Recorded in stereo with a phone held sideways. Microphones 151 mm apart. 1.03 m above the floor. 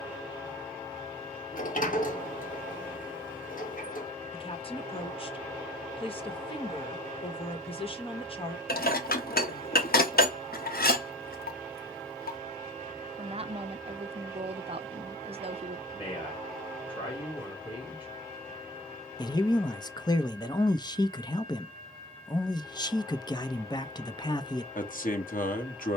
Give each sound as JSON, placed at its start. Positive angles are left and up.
{"t": 1.5, "sound": "a sliding door", "side_deg": 60, "distance_m": 1.0}
{"t": 4.3, "sound": "a woman speaking", "side_deg": 35, "distance_m": 0.9}
{"t": 8.7, "sound": "dishes clattering", "side_deg": 80, "distance_m": 0.9}
{"t": 13.2, "sound": "a woman speaking", "side_deg": -40, "distance_m": 0.5}
{"t": 15.9, "sound": "a man speaking", "side_deg": 35, "distance_m": 1.6}
{"t": 19.2, "sound": "a man speaking", "side_deg": 30, "distance_m": 0.5}
{"t": 24.8, "sound": "a man speaking", "side_deg": 65, "distance_m": 1.1}